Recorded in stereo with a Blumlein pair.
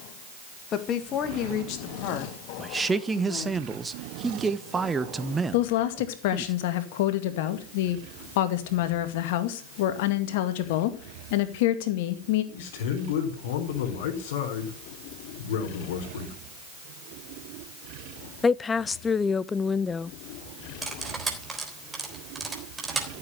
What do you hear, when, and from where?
0.7 s a woman speaking: 30° left, 1.8 m; by 3.6 s 40° left, 5 m
2.6 s a man speaking: 15° right, 1.2 m
5.5 s a woman speaking: 50° left, 2 m
12.5 s a man speaking: 55° left, 4.5 m
18.4 s a woman speaking: 15° left, 0.6 m
20.8 s cutlery clinking: 15° right, 3.5 m